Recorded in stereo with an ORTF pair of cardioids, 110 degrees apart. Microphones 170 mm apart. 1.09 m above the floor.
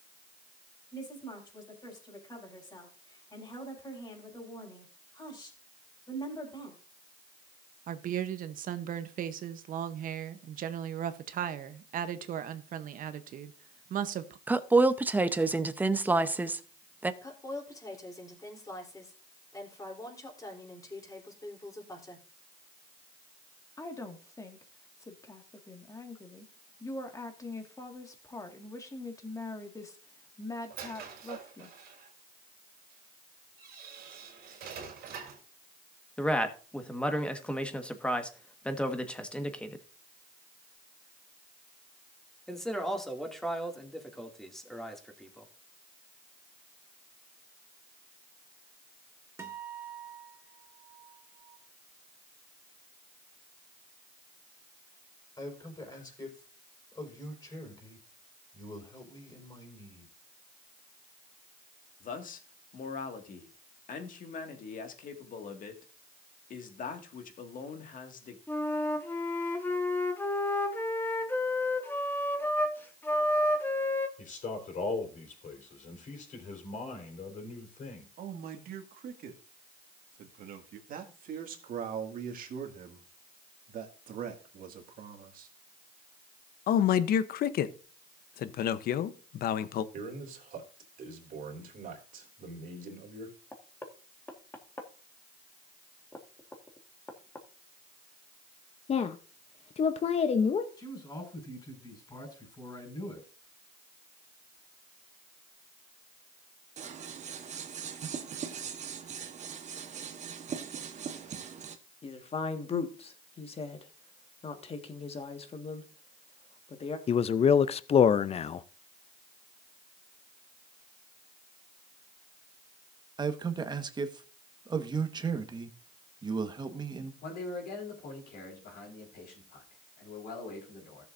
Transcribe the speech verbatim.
Missus March was the first to recover herself and held up her hand with a warning. Hush! Remember Ben. Our bearded and sunburned faces, long hair, and generally rough attire, added to our unfriendly attitude, must have cut boiled potatoes into thin slices, then cut boiled potatoes into thin slices, then fry one chopped onion in two tablespoonfuls of butter. I don't think, said Catherine angrily, you are acting a father's part in wishing me to marry this madcap ruffian. The rat, with a muttering exclamation of surprise, bent over the chest indicated. Consider also what trials and difficulties arise for people. I have come to ask if, of your charity, you will help me in my need. Thus, morality, and humanity as capable of it, is that which alone has the... He stopped at all of these places and feasted his mind on the new thing. Oh, my dear Cricket, said Pinocchio. That fierce growl reassured him. That threat was a promise. Oh, my dear Cricket, said Pinocchio, bowing politely. Here in this hut is born tonight the maiden of your... Now, to apply it in your... She was off with you to these parts before I knew it. These are fine brutes, he said, not taking his eyes from them. But they are... He was a real explorer now. I have come to ask if, of your charity, you will help me in... When they were again in the pony carriage behind the impatient Puck, and were well away from the door,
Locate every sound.
0.9 s a woman speaking: 20° left, 5 m
7.9 s a woman speaking: 55° right, 0.9 m
14.5 s a woman speaking: 10° right, 0.8 m
17.2 s a woman speaking: 20° left, 3.5 m
23.8 s a woman speaking: 20° left, 1.9 m
30.7 s a squeak: 65° right, 3.5 m
36.2 s a man speaking: 5° left, 1.5 m
42.5 s a man speaking: straight ahead, 2 m
49.4 s a guitar: 15° right, 1.6 m
55.4 s a man speaking: 25° left, 5 m
62.0 s a man speaking: 50° left, 1.9 m
68.5 s a flute: 10° left, 1.2 m
74.2 s a man speaking: 50° left, 4 m
78.2 s a man speaking: 60° right, 1.8 m
80.9 s a man speaking: 60° right, 2 m
86.7 s a man speaking: 65° left, 0.8 m
89.9 s a man speaking: 55° right, 3.5 m
93.5 s knocking: 15° left, 1.7 m
98.9 s a woman speaking: 35° left, 0.8 m
100.8 s a man speaking: 25° left, 5.5 m
106.8 s scissors: 45° right, 1.2 m
112.0 s a woman speaking: 35° left, 1.6 m
117.1 s a man speaking: 35° left, 0.5 m
123.2 s a man speaking: 25° right, 1.3 m
127.2 s a man speaking: 70° left, 4 m